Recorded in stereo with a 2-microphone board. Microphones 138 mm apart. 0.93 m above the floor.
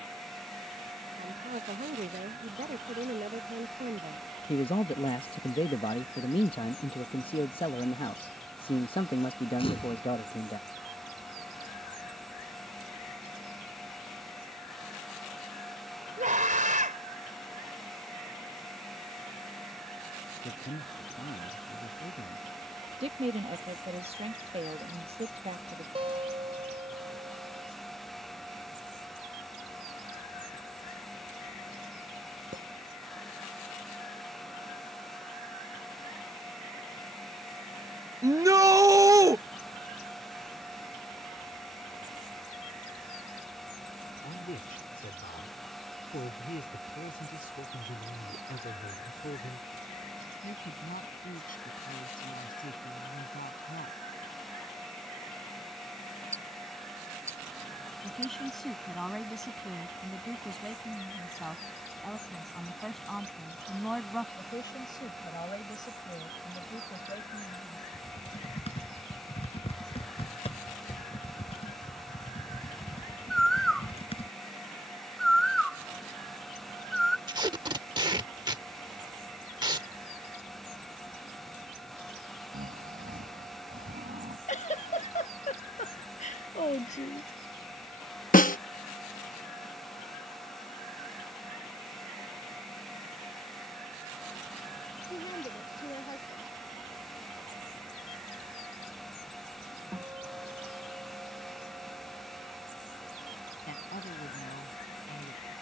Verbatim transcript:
I'm powerful hungry, though. You'd better put in another canteen box. He resolved at last to convey the body for the meantime into a concealed cellar in the house, seeing something must be done before his daughter came back. Dick made an effort, but his strength failed, and he slipped back to the... No! On which, said Bob, for he is the pleasantest spoken villain you ever heard, I told him, I could not reach the place you are seeking without help. The fish and soup had already disappeared, and the Duke was waking himself to eloquence on the first entree, when Lord Ruff... The fish and soup had already disappeared, and the Duke was waking himself... Oh, gee. She handed it to her husband. That other would know, and would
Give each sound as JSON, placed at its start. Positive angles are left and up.
{"t": 1.2, "sound": "a woman speaking", "side_deg": -65}
{"t": 4.5, "sound": "a man speaking", "side_deg": 40}
{"t": 9.6, "sound": "a camera shutter", "side_deg": 40}
{"t": 16.2, "sound": "a scream", "side_deg": -70}
{"t": 20.4, "sound": "a man speaking", "side_deg": 65}
{"t": 23.0, "sound": "a woman speaking", "side_deg": -45}
{"t": 25.9, "sound": "a guitar", "side_deg": -40}
{"t": 32.5, "sound": "a clink", "side_deg": -75}
{"t": 38.2, "sound": "a shout", "side_deg": -25}
{"t": 44.2, "sound": "a man speaking", "side_deg": 75}
{"t": 50.4, "sound": "a woman speaking", "side_deg": 85}
{"t": 56.3, "sound": "ticking", "side_deg": -20}
{"t": 58.0, "sound": "a woman speaking", "side_deg": 0}
{"t": 64.4, "sound": "a woman speaking", "side_deg": 30}
{"t": 67.9, "sound": "typing on a keyboard", "side_deg": 45}
{"t": 73.3, "sound": "a bird", "side_deg": 0}
{"t": 77.3, "sound": "tape being pulled", "side_deg": -30}
{"t": 82.5, "sound": "snoring", "side_deg": -85}
{"t": 84.5, "sound": "a giggle", "side_deg": 60}
{"t": 88.3, "sound": "a snare drum", "side_deg": 80}
{"t": 95.1, "sound": "a woman speaking", "side_deg": 30}
{"t": 99.9, "sound": "a guitar", "side_deg": -20}
{"t": 103.7, "sound": "a woman speaking", "side_deg": 80}